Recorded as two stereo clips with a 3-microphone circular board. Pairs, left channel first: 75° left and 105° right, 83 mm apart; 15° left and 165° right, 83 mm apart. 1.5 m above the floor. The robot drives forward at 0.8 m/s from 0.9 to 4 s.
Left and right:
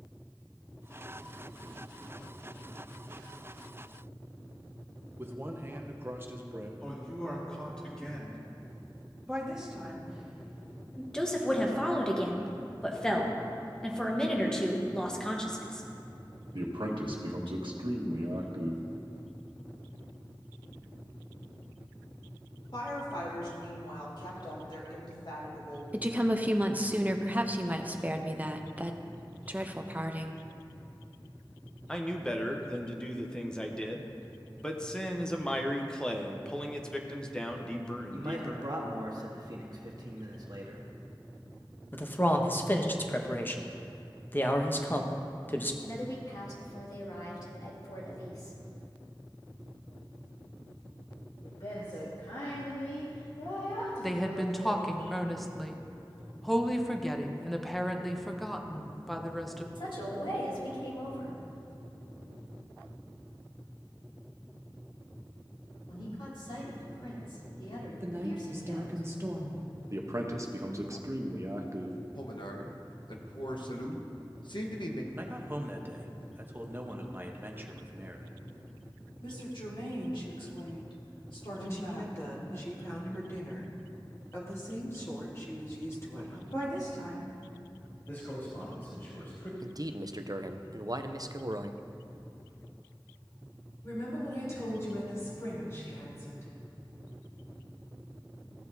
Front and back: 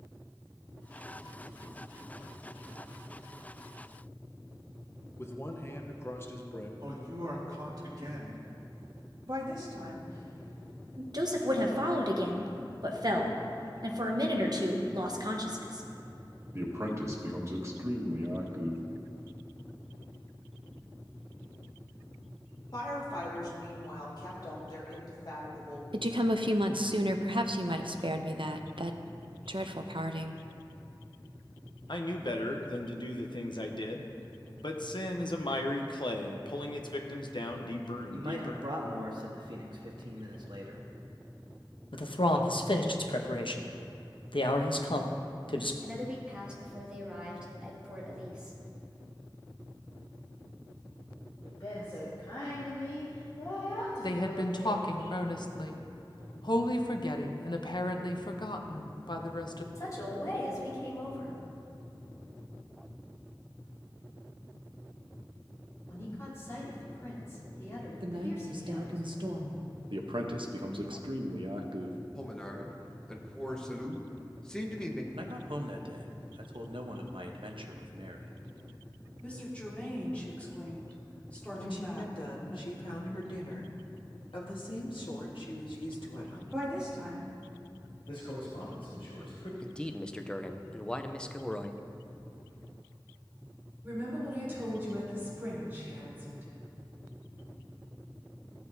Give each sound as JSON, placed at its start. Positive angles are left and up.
{"t": 5.2, "sound": "a man speaking", "azimuth_deg": -40, "distance_m": 0.8}
{"t": 6.8, "sound": "a man speaking", "azimuth_deg": 155, "distance_m": 2.5}
{"t": 9.3, "sound": "a woman speaking", "azimuth_deg": 175, "distance_m": 2.5}
{"t": 11.1, "sound": "a woman speaking", "azimuth_deg": 155, "distance_m": 1.1}
{"t": 16.5, "sound": "a man speaking", "azimuth_deg": -110, "distance_m": 1.4}
{"t": 22.7, "sound": "a woman speaking", "azimuth_deg": 50, "distance_m": 2.5}
{"t": 25.9, "sound": "a woman speaking", "azimuth_deg": -175, "distance_m": 0.6}
{"t": 31.9, "sound": "a man speaking", "azimuth_deg": -5, "distance_m": 0.7}
{"t": 38.1, "sound": "a man speaking", "azimuth_deg": -140, "distance_m": 1.3}
{"t": 41.9, "sound": "a man speaking", "azimuth_deg": 10, "distance_m": 0.8}
{"t": 45.8, "sound": "a woman speaking", "azimuth_deg": 115, "distance_m": 2.5}
{"t": 51.4, "sound": "a woman speaking", "azimuth_deg": 65, "distance_m": 2.5}
{"t": 54.0, "sound": "a woman speaking", "azimuth_deg": -15, "distance_m": 0.7}
{"t": 59.8, "sound": "a woman speaking", "azimuth_deg": 60, "distance_m": 3.0}
{"t": 65.9, "sound": "a woman speaking", "azimuth_deg": 70, "distance_m": 3.0}
{"t": 68.0, "sound": "a woman speaking", "azimuth_deg": -165, "distance_m": 1.2}
{"t": 69.9, "sound": "a man speaking", "azimuth_deg": -155, "distance_m": 0.9}
{"t": 72.2, "sound": "a man speaking", "azimuth_deg": 95, "distance_m": 1.1}
{"t": 75.1, "sound": "a man speaking", "azimuth_deg": -170, "distance_m": 0.9}
{"t": 79.2, "sound": "a woman speaking", "azimuth_deg": 90, "distance_m": 2.0}
{"t": 81.6, "sound": "a woman speaking", "azimuth_deg": 20, "distance_m": 1.6}
{"t": 86.5, "sound": "a woman speaking", "azimuth_deg": 115, "distance_m": 2.5}
{"t": 88.1, "sound": "a man speaking", "azimuth_deg": 20, "distance_m": 2.5}
{"t": 89.6, "sound": "a man speaking", "azimuth_deg": -65, "distance_m": 0.5}
{"t": 93.8, "sound": "a woman speaking", "azimuth_deg": 130, "distance_m": 3.5}